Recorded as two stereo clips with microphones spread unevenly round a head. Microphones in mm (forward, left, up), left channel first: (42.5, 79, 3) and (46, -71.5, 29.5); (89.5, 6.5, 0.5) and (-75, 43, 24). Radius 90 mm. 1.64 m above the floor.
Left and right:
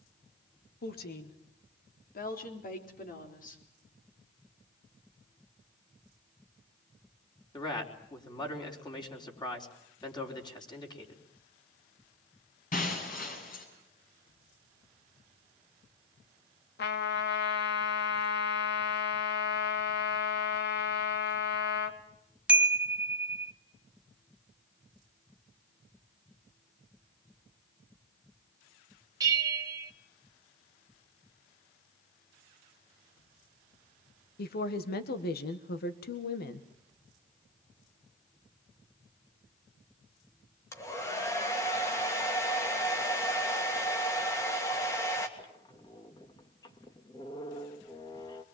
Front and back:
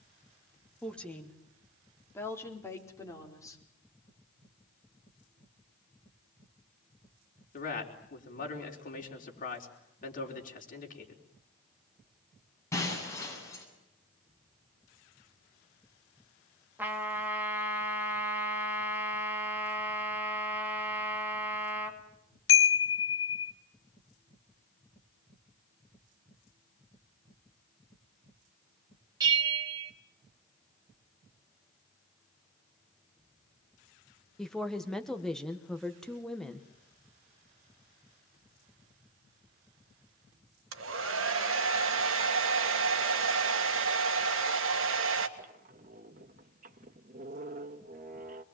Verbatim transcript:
fourteen. Belgian baked bananas. The rat, with a muttering exclamation of surprise, bent over the chest indicated. Before his mental vision hovered two women.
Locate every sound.
0.8 s a woman speaking: 75° left, 3 m; by 3.6 s 60° left, 5 m
7.5 s a man speaking: 30° left, 4.5 m
12.7 s breaking glass: 60° left, 8.5 m
16.8 s a trumpet: 90° left, 3 m
22.5 s a chime: 10° right, 2 m
29.2 s a bell: 140° right, 1.5 m
34.4 s a woman speaking: 75° left, 1.6 m
40.7 s a hair dryer: 165° left, 1.9 m
45.4 s a squeak: 165° left, 1.2 m